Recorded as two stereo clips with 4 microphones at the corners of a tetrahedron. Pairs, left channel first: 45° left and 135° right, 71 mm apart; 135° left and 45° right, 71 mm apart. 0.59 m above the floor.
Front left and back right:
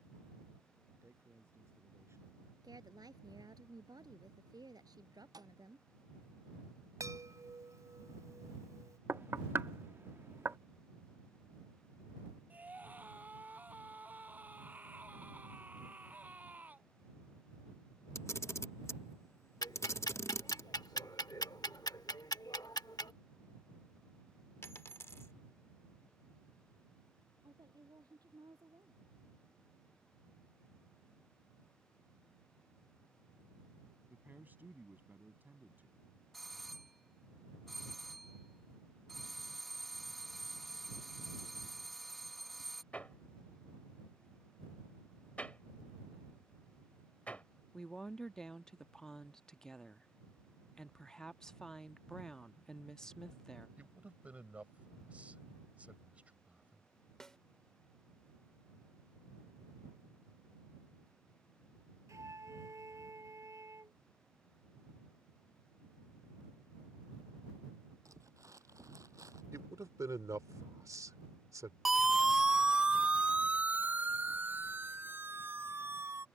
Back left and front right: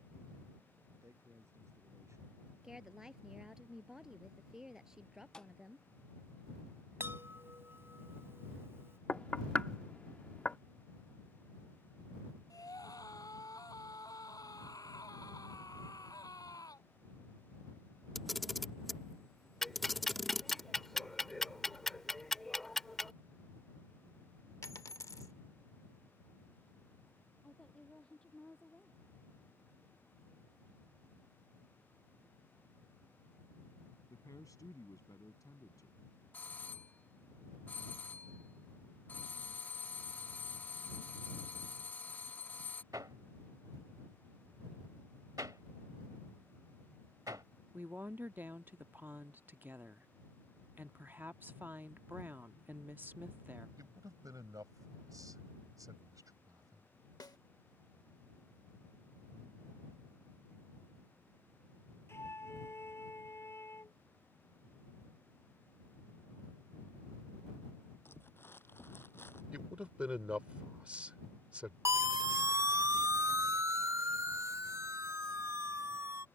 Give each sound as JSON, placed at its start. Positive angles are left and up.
{"t": 1.0, "sound": "a man speaking", "azimuth_deg": -85}
{"t": 2.6, "sound": "a woman speaking", "azimuth_deg": -125}
{"t": 5.3, "sound": "a thud", "azimuth_deg": -145}
{"t": 7.0, "sound": "a chime", "azimuth_deg": -100}
{"t": 9.1, "sound": "knocking", "azimuth_deg": -165}
{"t": 12.5, "sound": "a scream", "azimuth_deg": 160}
{"t": 18.1, "sound": "a camera shutter", "azimuth_deg": 45}
{"t": 19.6, "sound": "ticking", "azimuth_deg": 50}
{"t": 24.6, "sound": "a dropped coin", "azimuth_deg": 95}
{"t": 27.4, "sound": "a woman speaking", "azimuth_deg": -150}
{"t": 34.1, "sound": "a man speaking", "azimuth_deg": 165}
{"t": 36.3, "sound": "a doorbell", "azimuth_deg": 135}
{"t": 42.9, "sound": "hammering", "azimuth_deg": -25}
{"t": 47.7, "sound": "a woman speaking", "azimuth_deg": -30}
{"t": 53.8, "sound": "a man speaking", "azimuth_deg": -65}
{"t": 57.2, "sound": "a snare drum", "azimuth_deg": 125}
{"t": 62.1, "sound": "a flute", "azimuth_deg": -175}
{"t": 68.0, "sound": "crumpling", "azimuth_deg": -170}
{"t": 69.5, "sound": "a man speaking", "azimuth_deg": -115}
{"t": 71.8, "sound": "a siren", "azimuth_deg": -45}